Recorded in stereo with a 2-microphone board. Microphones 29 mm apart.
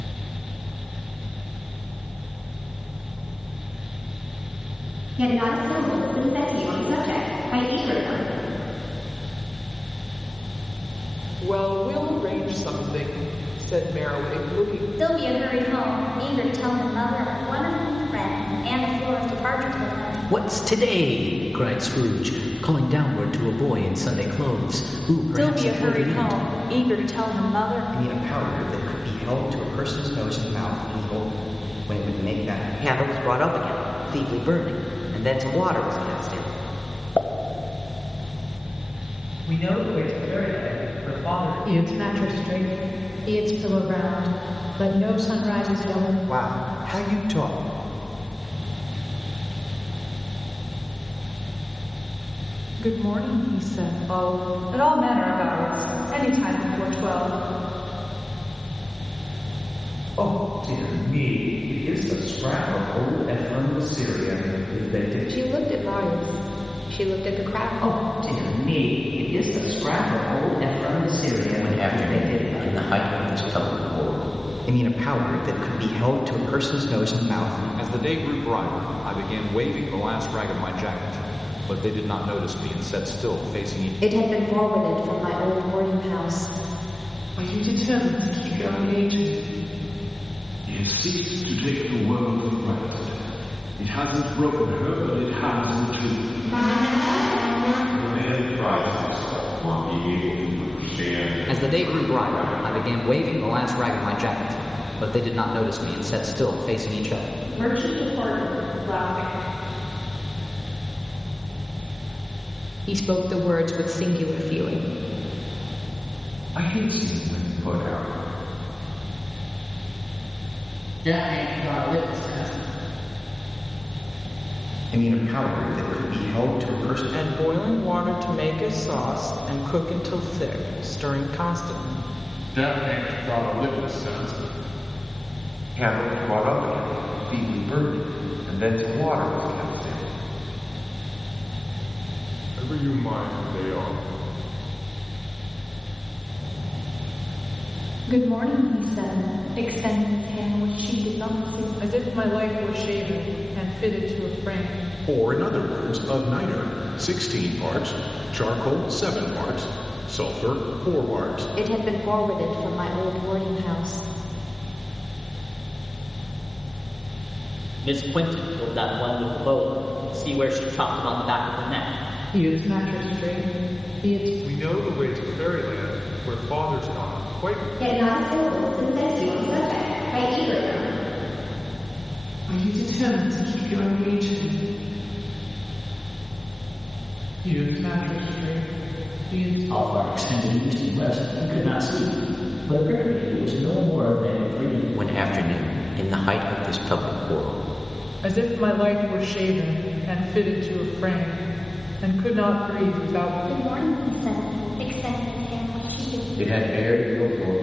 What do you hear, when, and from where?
5.2 s a woman speaking: 35° right (ahead or behind), 3 m
11.4 s a woman speaking: 30° left (ahead or behind), 1.1 m
15.0 s a woman speaking: 10° left (ahead or behind), 2.0 m
20.3 s a man speaking: 5° left (ahead or behind), 0.8 m
25.4 s a woman speaking: 20° right (ahead or behind), 0.8 m
27.9 s a man speaking: 15° right (ahead or behind), 1.4 m
32.8 s a man speaking: 25° right (ahead or behind), 0.8 m
37.2 s a pop: 60° left (ahead or behind), 0.8 m
39.5 s a man speaking: 45° left (ahead or behind), 2.5 m
41.6 s a woman speaking: 20° right (ahead or behind), 1.6 m
46.3 s a man speaking: centre (ahead or behind), 0.8 m
52.8 s a woman speaking: 10° right (ahead or behind), 1.0 m
54.1 s a woman speaking: 35° right (ahead or behind), 1.7 m
60.2 s a man speaking: 25° left (ahead or behind), 1.6 m
65.3 s a woman speaking: 35° left (ahead or behind), 1.0 m
67.8 s a man speaking: 35° left (ahead or behind), 3 m
71.6 s a man speaking: 20° left (ahead or behind), 1.9 m
74.7 s a man speaking: 15° right (ahead or behind), 1.1 m
77.8 s a man speaking: 30° right (ahead or behind), 0.8 m
84.0 s a woman speaking: 5° left (ahead or behind), 1.4 m
87.4 s a woman speaking: 40° left (ahead or behind), 1.9 m
90.7 s a man speaking: 40° right (ahead or behind), 2.5 m
96.2 s a cupboard door: 15° left (ahead or behind), 1.5 m
97.9 s a man speaking: 75° left (ahead or behind), 4 m
101.5 s a man speaking: 25° left (ahead or behind), 0.8 m
107.5 s a woman speaking: 45° left (ahead or behind), 3 m
112.9 s a woman speaking: 5° right (ahead or behind), 0.8 m
116.5 s a man speaking: 40° right (ahead or behind), 2 m
121.0 s a man speaking: 25° left (ahead or behind), 3.5 m
124.9 s a man speaking: 5° right (ahead or behind), 1.7 m
127.1 s a woman speaking: centre (ahead or behind), 0.8 m
132.6 s a man speaking: 5° left (ahead or behind), 2 m
135.8 s a man speaking: 40° right (ahead or behind), 1.7 m
142.6 s a man speaking: 10° right (ahead or behind), 1.1 m
148.1 s a woman speaking: 35° right (ahead or behind), 1.6 m
151.8 s a woman speaking: 25° right (ahead or behind), 1.2 m
155.1 s a man speaking: 15° right (ahead or behind), 0.9 m
161.6 s a woman speaking: 30° left (ahead or behind), 0.9 m
167.8 s a man speaking: 15° right (ahead or behind), 0.9 m
172.3 s a woman speaking: 40° right (ahead or behind), 0.9 m
174.4 s a man speaking: 20° left (ahead or behind), 1.0 m
177.8 s a woman speaking: 20° left (ahead or behind), 2.5 m
182.5 s a woman speaking: 25° left (ahead or behind), 4 m
187.4 s a woman speaking: 55° left (ahead or behind), 2 m
189.7 s a man speaking: 5° left (ahead or behind), 3 m
194.9 s a man speaking: centre (ahead or behind), 0.9 m
198.2 s a woman speaking: 25° right (ahead or behind), 1.2 m
203.4 s a woman speaking: 50° left (ahead or behind), 2.0 m
206.4 s a man speaking: 45° right (ahead or behind), 2 m